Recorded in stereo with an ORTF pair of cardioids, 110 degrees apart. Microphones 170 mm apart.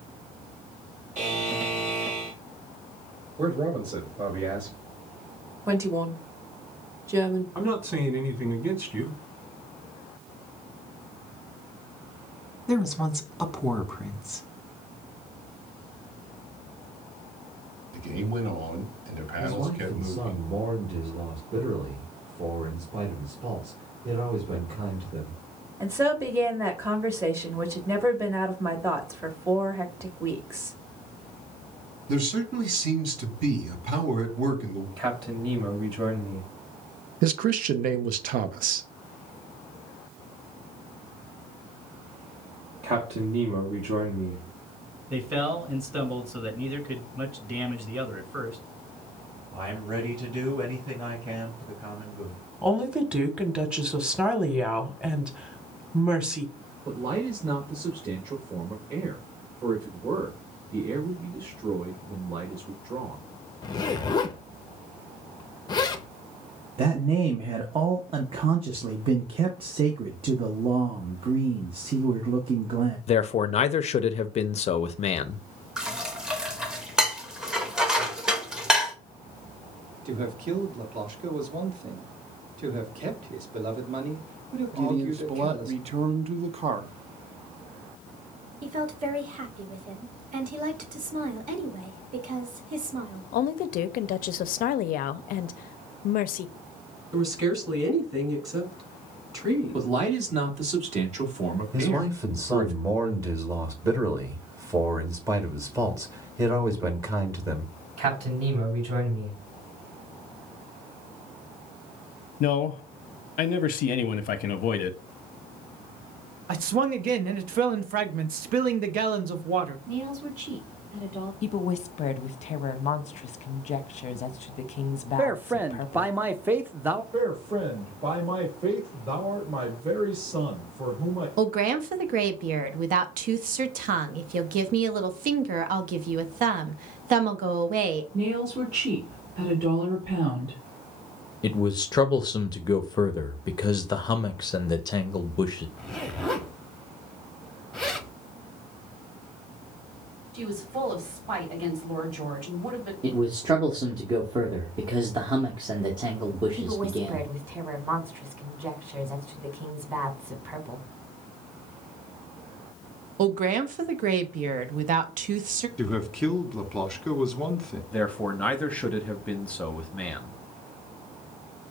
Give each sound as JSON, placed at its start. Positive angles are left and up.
{"t": 1.1, "sound": "a buzzer", "azimuth_deg": -50, "distance_m": 1.4}
{"t": 3.4, "sound": "a man speaking", "azimuth_deg": -40, "distance_m": 2.5}
{"t": 5.7, "sound": "a woman speaking", "azimuth_deg": -20, "distance_m": 1.2}
{"t": 7.5, "sound": "a man speaking", "azimuth_deg": -15, "distance_m": 1.8}
{"t": 12.7, "sound": "a woman speaking", "azimuth_deg": 0, "distance_m": 1.2}
{"t": 17.9, "sound": "a man speaking", "azimuth_deg": -65, "distance_m": 1.8}
{"t": 19.4, "sound": "a man speaking", "azimuth_deg": -45, "distance_m": 2.0}
{"t": 25.8, "sound": "a woman speaking", "azimuth_deg": -15, "distance_m": 1.2}
{"t": 32.1, "sound": "a man speaking", "azimuth_deg": -60, "distance_m": 2.0}
{"t": 35.0, "sound": "a man speaking", "azimuth_deg": -30, "distance_m": 3.0}
{"t": 37.2, "sound": "a man speaking", "azimuth_deg": -60, "distance_m": 0.5}
{"t": 42.8, "sound": "a man speaking", "azimuth_deg": -45, "distance_m": 1.1}
{"t": 45.1, "sound": "a man speaking", "azimuth_deg": -15, "distance_m": 2.0}
{"t": 49.5, "sound": "a man speaking", "azimuth_deg": -30, "distance_m": 2.5}
{"t": 52.6, "sound": "a woman speaking", "azimuth_deg": -5, "distance_m": 1.2}
{"t": 56.9, "sound": "a man speaking", "azimuth_deg": -40, "distance_m": 2.5}
{"t": 63.6, "sound": "a zipper", "azimuth_deg": 25, "distance_m": 0.5}
{"t": 66.8, "sound": "a man speaking", "azimuth_deg": -35, "distance_m": 0.7}
{"t": 73.1, "sound": "a man speaking", "azimuth_deg": 40, "distance_m": 0.5}
{"t": 75.8, "sound": "dishes clattering", "azimuth_deg": -5, "distance_m": 0.8}
{"t": 80.0, "sound": "a man speaking", "azimuth_deg": -50, "distance_m": 1.5}
{"t": 84.7, "sound": "a man speaking", "azimuth_deg": -40, "distance_m": 0.7}
{"t": 88.6, "sound": "a woman speaking", "azimuth_deg": -55, "distance_m": 1.6}
{"t": 93.3, "sound": "a woman speaking", "azimuth_deg": 65, "distance_m": 0.5}
{"t": 97.1, "sound": "a woman speaking", "azimuth_deg": -25, "distance_m": 3.0}
{"t": 99.7, "sound": "a man speaking", "azimuth_deg": -45, "distance_m": 1.6}
{"t": 101.7, "sound": "a man speaking", "azimuth_deg": -20, "distance_m": 1.4}
{"t": 108.0, "sound": "a man speaking", "azimuth_deg": -45, "distance_m": 3.0}
{"t": 112.4, "sound": "a man speaking", "azimuth_deg": 60, "distance_m": 0.6}
{"t": 116.5, "sound": "a man speaking", "azimuth_deg": -65, "distance_m": 0.7}
{"t": 119.9, "sound": "a woman speaking", "azimuth_deg": -55, "distance_m": 2.5}
{"t": 121.4, "sound": "a woman speaking", "azimuth_deg": 45, "distance_m": 0.6}
{"t": 125.2, "sound": "a man speaking", "azimuth_deg": -15, "distance_m": 0.6}
{"t": 127.1, "sound": "a man speaking", "azimuth_deg": -35, "distance_m": 2.0}
{"t": 131.4, "sound": "a woman speaking", "azimuth_deg": -65, "distance_m": 0.8}
{"t": 138.1, "sound": "a woman speaking", "azimuth_deg": -50, "distance_m": 2.0}
{"t": 141.4, "sound": "a man speaking", "azimuth_deg": 25, "distance_m": 0.5}
{"t": 145.8, "sound": "a zipper", "azimuth_deg": 0, "distance_m": 0.9}
{"t": 150.3, "sound": "a woman speaking", "azimuth_deg": -50, "distance_m": 2.5}
{"t": 153.0, "sound": "a man speaking", "azimuth_deg": -30, "distance_m": 1.0}
{"t": 156.5, "sound": "a woman speaking", "azimuth_deg": -15, "distance_m": 1.7}
{"t": 163.2, "sound": "a woman speaking", "azimuth_deg": -55, "distance_m": 0.8}
{"t": 165.8, "sound": "a man speaking", "azimuth_deg": 5, "distance_m": 1.1}
{"t": 167.9, "sound": "a man speaking", "azimuth_deg": 10, "distance_m": 0.9}